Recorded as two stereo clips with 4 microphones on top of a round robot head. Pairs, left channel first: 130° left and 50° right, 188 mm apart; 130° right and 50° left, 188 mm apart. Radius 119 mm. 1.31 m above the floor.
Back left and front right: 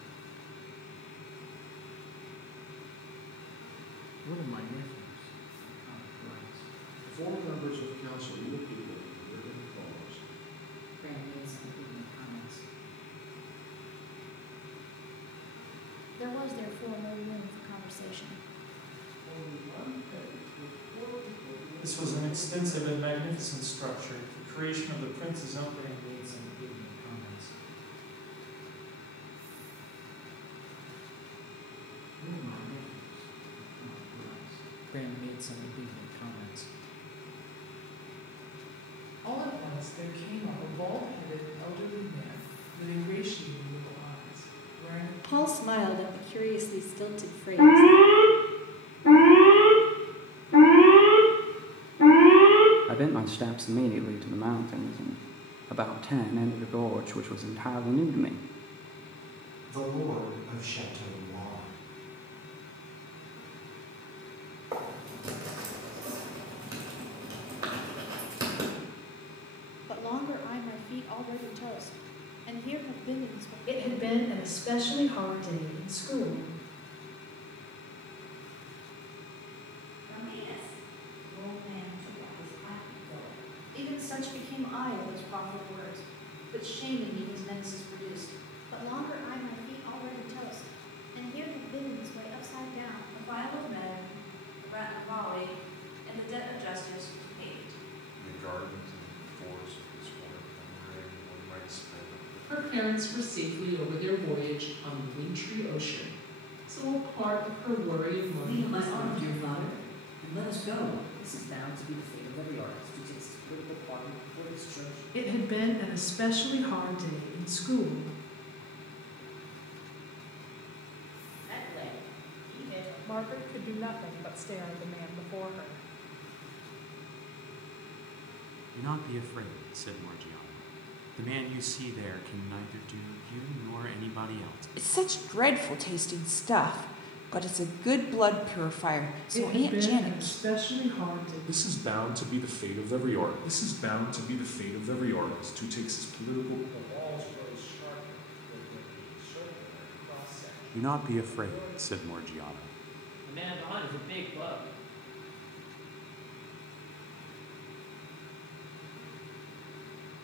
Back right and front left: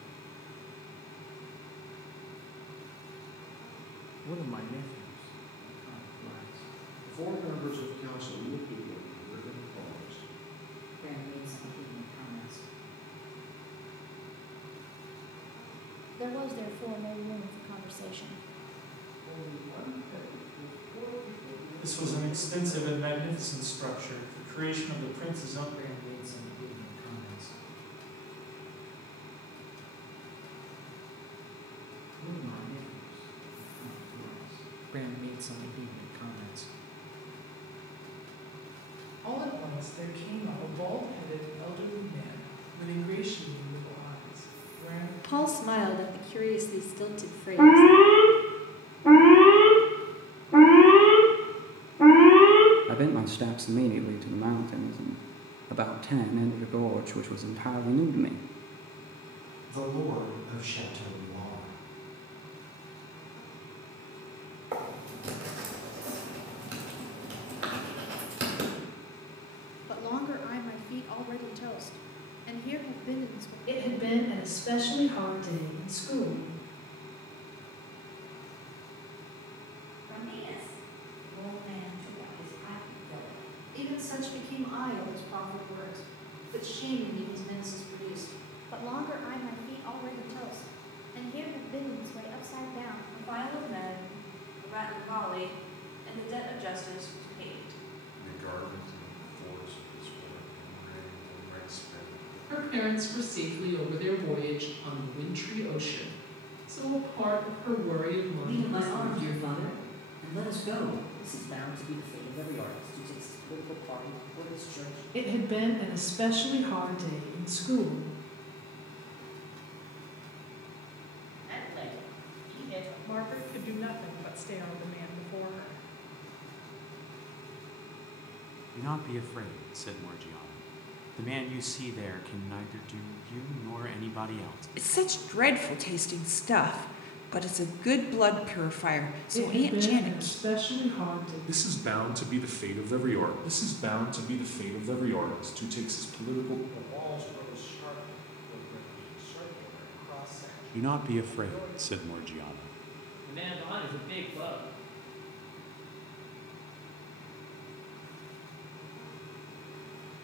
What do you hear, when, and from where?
4.2 s a man speaking: 155° left, 0.5 m; by 6.7 s 150° left, 2 m
7.1 s a man speaking: 135° left, 2.5 m
11.0 s a man speaking: 120° left, 2.0 m
16.2 s a woman speaking: 115° left, 1.1 m
19.3 s a man speaking: 20° left, 3 m
21.8 s a man speaking: 20° left, 3 m
25.8 s a man speaking: 175° right, 1.4 m
32.2 s a man speaking: 15° left, 4.5 m
34.9 s a man speaking: 80° left, 0.7 m
39.2 s a woman speaking: 85° left, 3 m
45.2 s a woman speaking: straight behind, 1.1 m
47.6 s an alarm: 150° left, 4.5 m
52.9 s a man speaking: 35° left, 0.6 m
59.7 s a man speaking: 20° left, 5 m
64.7 s writing: 25° left, 2 m
69.9 s a woman speaking: 170° right, 0.8 m
73.7 s a woman speaking: 175° left, 4.5 m
80.1 s a woman speaking: 60° left, 5 m
83.7 s a woman speaking: 35° left, 4.5 m
88.7 s a woman speaking: 150° left, 1.7 m
93.1 s a woman speaking: 135° left, 4.5 m
98.2 s a man speaking: 170° right, 3 m
102.5 s a woman speaking: 15° left, 5 m
108.4 s a man speaking: 100° left, 3 m
111.2 s a man speaking: 165° left, 1.4 m
115.1 s a woman speaking: 110° left, 1.6 m
121.5 s a man speaking: 55° left, 4 m
123.0 s a woman speaking: 155° right, 1.1 m
128.8 s a man speaking: 40° right, 0.7 m
134.8 s a woman speaking: 165° right, 0.7 m
139.3 s a woman speaking: 5° right, 1.9 m
141.5 s a man speaking: 15° left, 0.9 m
143.4 s a man speaking: 110° left, 1.5 m
146.7 s a man speaking: 155° left, 5.5 m
150.7 s a man speaking: 20° left, 0.6 m
153.3 s a woman speaking: 5° left, 3 m